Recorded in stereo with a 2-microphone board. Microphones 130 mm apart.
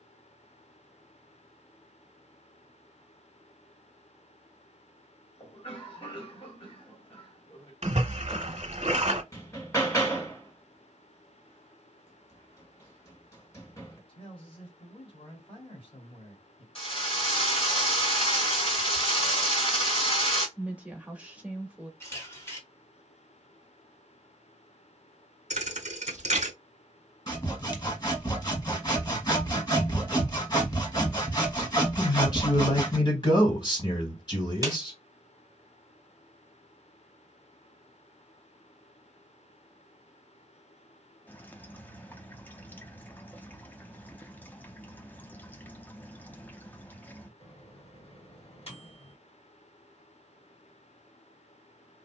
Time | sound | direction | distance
5.4 | a cough | 45° left (ahead or behind) | 2.0 m
7.8 | a splash | 60° right (ahead or behind) | 0.9 m
9.3 | hammering | 25° left (ahead or behind) | 1.6 m
14.1 | a man speaking | 45° left (ahead or behind) | 2 m
16.8 | a drill | 45° left (ahead or behind) | 1.7 m
20.6 | a woman speaking | 10° right (ahead or behind) | 0.9 m
22.0 | a camera shutter | 20° left (ahead or behind) | 1.4 m
25.5 | a thud | 65° right (ahead or behind) | 0.6 m
27.3 | sawing | 35° left (ahead or behind) | 1.3 m
32.0 | a man speaking | 35° left (ahead or behind) | 2 m
34.6 | a snare drum | 25° right (ahead or behind) | 1.0 m
41.3 | dripping | 15° left (ahead or behind) | 0.5 m
47.4 | a microwave | 50° left (ahead or behind) | 1.7 m